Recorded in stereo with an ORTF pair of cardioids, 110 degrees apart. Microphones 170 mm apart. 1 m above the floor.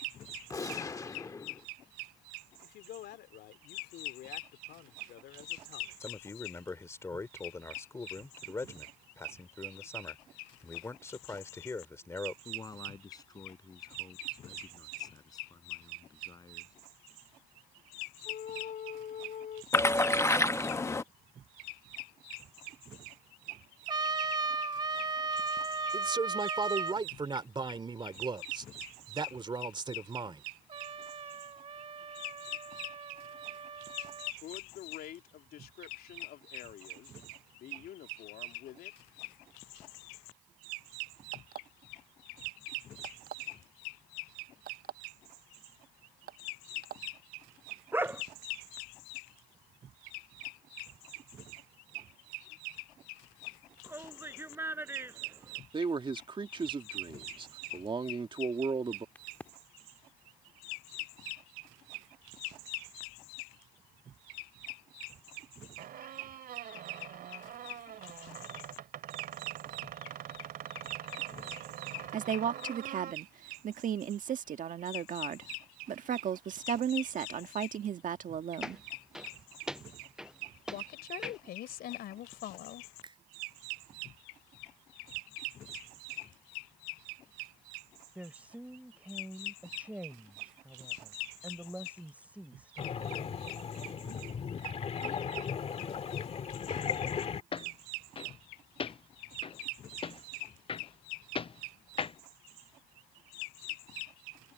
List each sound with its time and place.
0.5 s a gunshot: 20° left
2.6 s a man speaking: 70° left
6.0 s a man speaking: 15° left
12.4 s a man speaking: 20° left
18.2 s a flute: 50° left
19.7 s a splash: 15° left
23.9 s a trumpet: 25° right
25.9 s a man speaking: 25° right
30.7 s a trumpet: 35° right
34.4 s a man speaking: 65° left
41.3 s an alarm clock: 60° right
47.9 s a dog barking: 10° right
53.8 s a shout: 15° right
55.7 s a man speaking: 30° right
59.1 s a crack: 10° left
65.8 s a squeak: 60° right
72.1 s a woman speaking: 50° right
78.6 s footsteps: 5° right
80.7 s a woman speaking: 65° left
83.0 s a finger snap: 25° right
88.2 s a woman speaking: 10° right
92.8 s breathing: 35° left
97.5 s footsteps: 30° left